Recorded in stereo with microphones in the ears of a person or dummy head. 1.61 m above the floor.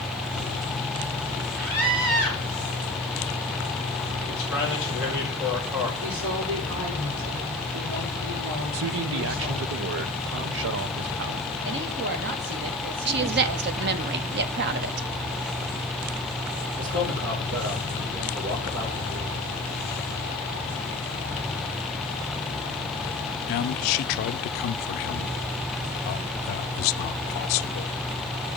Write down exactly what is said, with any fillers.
It's rather too heavy for our car. Suji the action with the word on the shuttle is power. Many who are not seeing it. She is vexed at the memory, yet proud of it. Let's call the cops, but uh, begin to walk about the room. And she tried to comfort him. Well, that is not possible.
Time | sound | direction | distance
1.6 | a scream | 85° right | 5.5 m
4.3 | a man speaking | centre (ahead or behind) | 4 m
6.0 | a woman speaking | 85° right | 5 m
8.7 | a man speaking | 55° right (ahead or behind) | 0.6 m
11.7 | a woman speaking | 65° right (ahead or behind) | 1.6 m
13.1 | a woman speaking | 60° right (ahead or behind) | 0.9 m
16.8 | a man speaking | 85° right | 5 m
23.5 | a man speaking | 55° left (ahead or behind) | 0.5 m